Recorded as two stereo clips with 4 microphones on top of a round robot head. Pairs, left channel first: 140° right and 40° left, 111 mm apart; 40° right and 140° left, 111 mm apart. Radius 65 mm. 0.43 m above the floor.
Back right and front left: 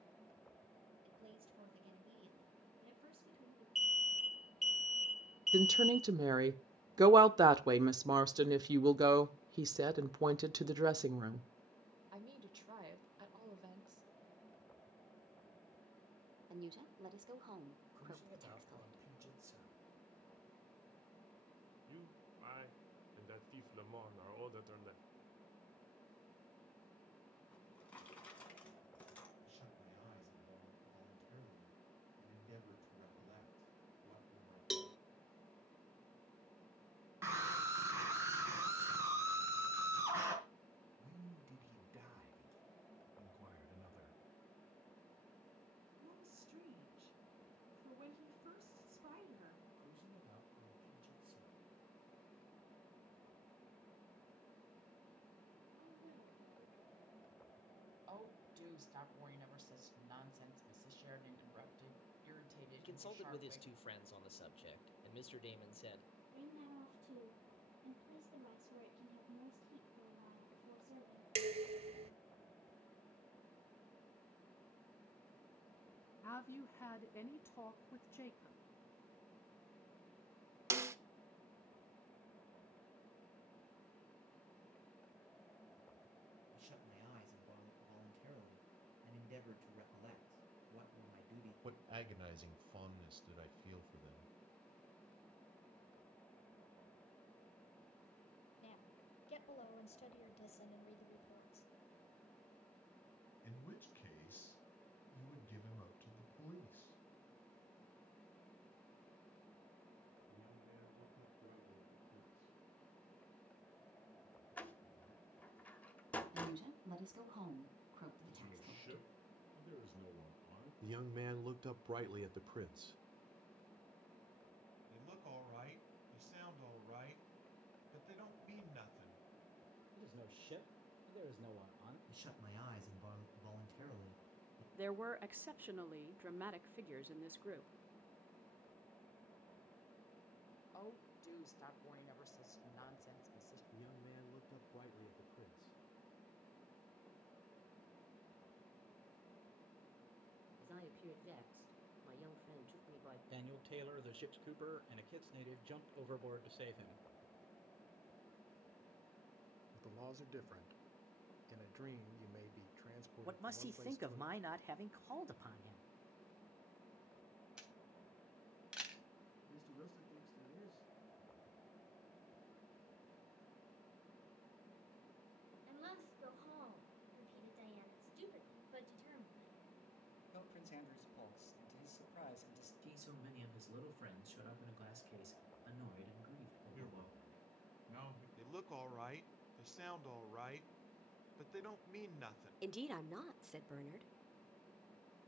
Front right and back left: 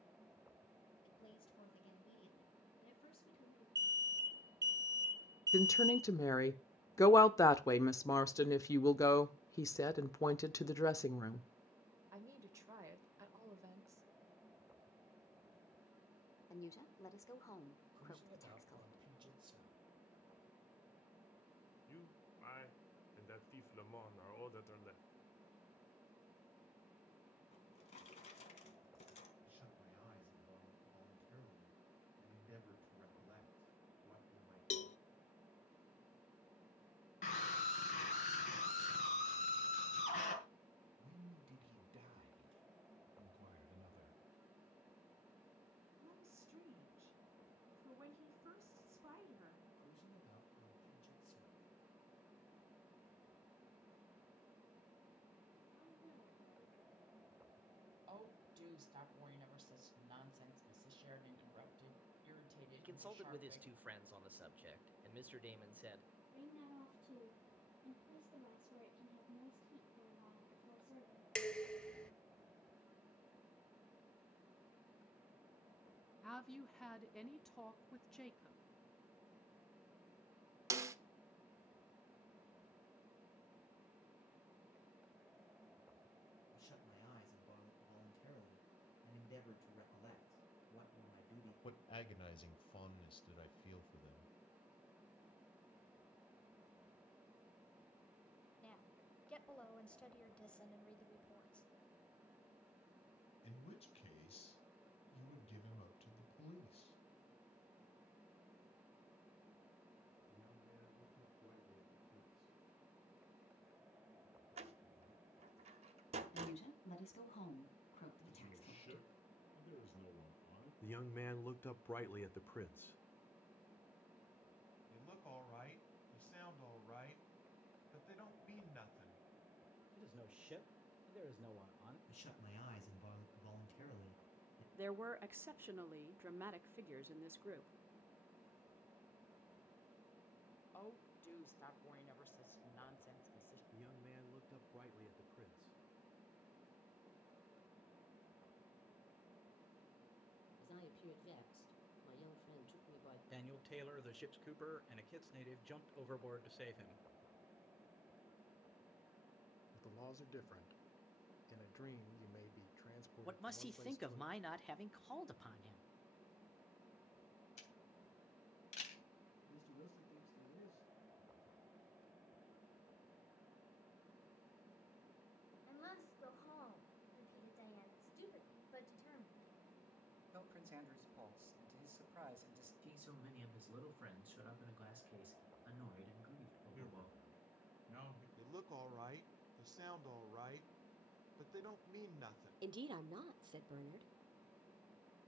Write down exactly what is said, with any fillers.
Then turning to Mary, "Go out that way, Miss Marston, if you will go," he said, and pointed to the dressing room. "I mean to try it, at all events." "Anyuta, let us go home," croaked the tax collector. "You, I, and that thief Lamont are all that are left." I shut my eyes involuntarily and endeavored to recollect what we might do. "When did he die?" inquired another. "How strange, for when he first spied her cruising about on Puget Sound." "Oh, well." "Oh, do stop worrying over such nonsense," Missus Sheridan interrupted, irritated. He consulted with his two friends on the subject, and Mister Damon said, "Bring that off too, and place the rest where it can have moist heat for a while before serving." "Have you had any talk with Jacob?" I shut my eyes involuntarily and endeavored to recollect what were my duties. What agonizing fondness did I feel for them? "Now, get below and study your Dissin and read the reports." "In which case, you would give him up to the police." "Even their wicked Durwood reports." "Anyuta, let us go home," croaked the tax collector. "Ship, and there is no one on it." The young man looked up brightly at the prince. "They look all right, they sound all right, but they don't mean nothing." "It is no ship, and there is no one on it." I shut my eyes involuntarily. There were exceptionally dramatic figures in this group. "Oh, do stop worrying over such nonsense, Missus The young man looked up brightly at the prince. As I appeared vexed, my young friend took me by... Daniel Taylor, the ship's cooper, and a Kits native jumped overboard to save him. But the laws are different. In a dream, you may be transported. What must he think of my not having called upon him? Mister Wilson thinks there is. "And let us go home," repeated Diana, stupidly but determinedly. Felt Prince Andrew's pulse, and to his surprise and to see so many of his little friends shut up in a glass case, annoyed and grieved. "Oh, you're welcome." "No, they look all right, they sound all right, but they don't mean nothing." "Indeed I'm not," said Bernard.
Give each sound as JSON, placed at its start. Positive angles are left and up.
{"t": 1.0, "sound": "a woman speaking", "azimuth_deg": 5, "distance_m": 2.5}
{"t": 3.8, "sound": "an alarm", "azimuth_deg": 125, "distance_m": 1.8}
{"t": 5.5, "sound": "a woman speaking", "azimuth_deg": 5, "distance_m": 1.1}
{"t": 12.1, "sound": "a woman speaking", "azimuth_deg": 80, "distance_m": 2.5}
{"t": 16.5, "sound": "a woman speaking", "azimuth_deg": 10, "distance_m": 1.4}
{"t": 17.9, "sound": "a man speaking", "azimuth_deg": 100, "distance_m": 2.5}
{"t": 21.9, "sound": "a man speaking", "azimuth_deg": 15, "distance_m": 1.5}
{"t": 27.5, "sound": "a drawer", "azimuth_deg": -65, "distance_m": 2.5}
{"t": 29.4, "sound": "a man speaking", "azimuth_deg": 65, "distance_m": 6.5}
{"t": 34.7, "sound": "a cowbell", "azimuth_deg": -50, "distance_m": 0.6}
{"t": 37.2, "sound": "a scream", "azimuth_deg": -30, "distance_m": 5.0}
{"t": 41.0, "sound": "a man speaking", "azimuth_deg": 105, "distance_m": 1.9}
{"t": 46.0, "sound": "a woman speaking", "azimuth_deg": 75, "distance_m": 4.0}
{"t": 49.8, "sound": "a man speaking", "azimuth_deg": -5, "distance_m": 5.0}
{"t": 55.7, "sound": "a woman speaking", "azimuth_deg": 40, "distance_m": 9.0}
{"t": 58.1, "sound": "a woman speaking", "azimuth_deg": 90, "distance_m": 3.0}
{"t": 62.8, "sound": "a man speaking", "azimuth_deg": -145, "distance_m": 1.1}
{"t": 66.3, "sound": "a woman speaking", "azimuth_deg": 60, "distance_m": 7.5}
{"t": 71.3, "sound": "dishes clattering", "azimuth_deg": 40, "distance_m": 0.9}
{"t": 76.2, "sound": "a woman speaking", "azimuth_deg": -120, "distance_m": 0.9}
{"t": 80.7, "sound": "a snare drum", "azimuth_deg": 90, "distance_m": 1.0}
{"t": 86.5, "sound": "a man speaking", "azimuth_deg": 20, "distance_m": 7.5}
{"t": 91.6, "sound": "a man speaking", "azimuth_deg": 0, "distance_m": 1.8}
{"t": 98.6, "sound": "a woman speaking", "azimuth_deg": -120, "distance_m": 1.9}
{"t": 103.4, "sound": "a man speaking", "azimuth_deg": -70, "distance_m": 3.5}
{"t": 110.3, "sound": "a man speaking", "azimuth_deg": 50, "distance_m": 5.0}
{"t": 114.6, "sound": "a door slam", "azimuth_deg": 145, "distance_m": 1.7}
{"t": 116.3, "sound": "a woman speaking", "azimuth_deg": -10, "distance_m": 3.5}
{"t": 118.2, "sound": "a man speaking", "azimuth_deg": -5, "distance_m": 4.0}
{"t": 120.8, "sound": "a man speaking", "azimuth_deg": 25, "distance_m": 1.0}
{"t": 124.9, "sound": "a man speaking", "azimuth_deg": 40, "distance_m": 3.5}
{"t": 130.0, "sound": "a man speaking", "azimuth_deg": 60, "distance_m": 1.2}
{"t": 132.1, "sound": "a man speaking", "azimuth_deg": -15, "distance_m": 4.5}
{"t": 134.7, "sound": "a woman speaking", "azimuth_deg": 90, "distance_m": 0.9}
{"t": 140.7, "sound": "a woman speaking", "azimuth_deg": -100, "distance_m": 1.5}
{"t": 143.7, "sound": "a man speaking", "azimuth_deg": -145, "distance_m": 1.0}
{"t": 150.6, "sound": "a woman speaking", "azimuth_deg": -30, "distance_m": 1.5}
{"t": 153.3, "sound": "a man speaking", "azimuth_deg": 50, "distance_m": 1.3}
{"t": 159.7, "sound": "a man speaking", "azimuth_deg": 0, "distance_m": 0.8}
{"t": 163.2, "sound": "a man speaking", "azimuth_deg": 40, "distance_m": 1.1}
{"t": 167.6, "sound": "a camera shutter", "azimuth_deg": -45, "distance_m": 3.0}
{"t": 169.4, "sound": "a man speaking", "azimuth_deg": -50, "distance_m": 6.0}
{"t": 175.7, "sound": "a woman speaking", "azimuth_deg": 25, "distance_m": 3.0}
{"t": 180.3, "sound": "a man speaking", "azimuth_deg": -150, "distance_m": 2.5}
{"t": 182.8, "sound": "a man speaking", "azimuth_deg": 65, "distance_m": 4.5}
{"t": 186.7, "sound": "a man speaking", "azimuth_deg": 70, "distance_m": 3.0}
{"t": 188.4, "sound": "a man speaking", "azimuth_deg": 125, "distance_m": 1.1}
{"t": 192.6, "sound": "a woman speaking", "azimuth_deg": 125, "distance_m": 1.0}